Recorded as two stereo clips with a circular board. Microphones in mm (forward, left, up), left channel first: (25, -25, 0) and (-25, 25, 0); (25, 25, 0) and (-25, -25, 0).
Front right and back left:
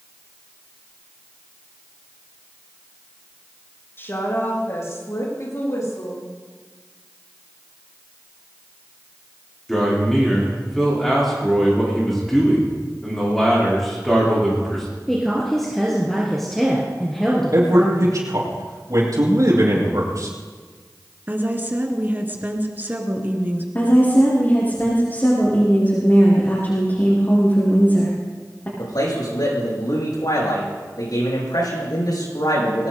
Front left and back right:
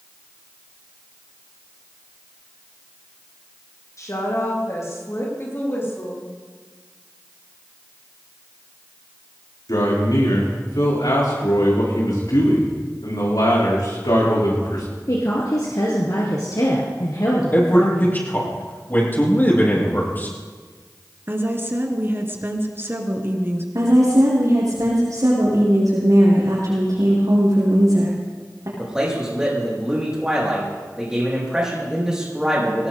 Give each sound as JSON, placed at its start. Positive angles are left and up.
{"t": 4.0, "sound": "a woman speaking", "azimuth_deg": 10, "distance_m": 6.5}
{"t": 9.7, "sound": "a man speaking", "azimuth_deg": 45, "distance_m": 10.0}
{"t": 15.1, "sound": "a woman speaking", "azimuth_deg": 40, "distance_m": 3.0}
{"t": 17.5, "sound": "a man speaking", "azimuth_deg": 105, "distance_m": 6.0}
{"t": 21.3, "sound": "a woman speaking", "azimuth_deg": -175, "distance_m": 2.5}
{"t": 23.8, "sound": "a woman speaking", "azimuth_deg": -105, "distance_m": 6.0}
{"t": 28.8, "sound": "a man speaking", "azimuth_deg": -55, "distance_m": 7.5}